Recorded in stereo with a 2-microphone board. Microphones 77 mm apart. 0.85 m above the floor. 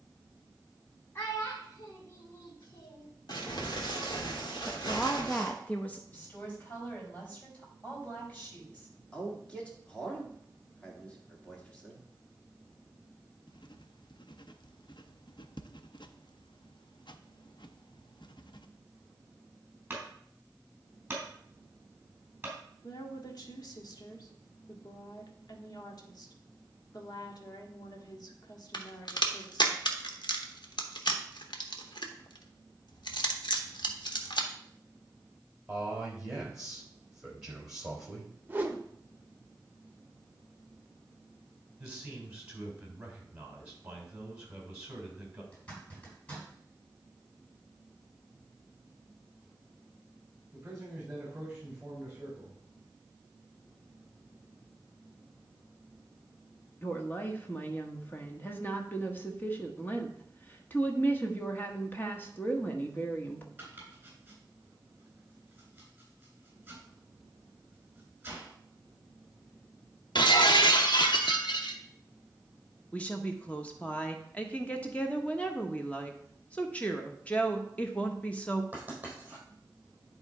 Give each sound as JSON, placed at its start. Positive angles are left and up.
{"t": 1.1, "sound": "a child speaking", "side_deg": 40, "distance_m": 1.1}
{"t": 3.3, "sound": "crumpling", "side_deg": 75, "distance_m": 1.8}
{"t": 4.7, "sound": "a woman speaking", "side_deg": 20, "distance_m": 0.6}
{"t": 6.1, "sound": "a woman speaking", "side_deg": 20, "distance_m": 4.5}
{"t": 9.1, "sound": "a man speaking", "side_deg": 15, "distance_m": 2.0}
{"t": 13.5, "sound": "writing", "side_deg": 85, "distance_m": 0.6}
{"t": 19.9, "sound": "a clunk", "side_deg": -20, "distance_m": 3.0}
{"t": 22.8, "sound": "a woman speaking", "side_deg": 60, "distance_m": 1.6}
{"t": 28.7, "sound": "a crack", "side_deg": 75, "distance_m": 1.0}
{"t": 35.7, "sound": "a man speaking", "side_deg": -10, "distance_m": 3.5}
{"t": 38.5, "sound": "a whoosh", "side_deg": -20, "distance_m": 0.8}
{"t": 41.8, "sound": "a man speaking", "side_deg": -10, "distance_m": 3.5}
{"t": 45.5, "sound": "a zipper", "side_deg": 15, "distance_m": 5.0}
{"t": 50.5, "sound": "a man speaking", "side_deg": -10, "distance_m": 3.5}
{"t": 56.8, "sound": "a woman speaking", "side_deg": 30, "distance_m": 1.2}
{"t": 63.6, "sound": "chopping", "side_deg": -20, "distance_m": 3.0}
{"t": 70.2, "sound": "breaking glass", "side_deg": 80, "distance_m": 0.8}
{"t": 72.9, "sound": "a woman speaking", "side_deg": 20, "distance_m": 1.0}
{"t": 78.7, "sound": "writing", "side_deg": -20, "distance_m": 4.5}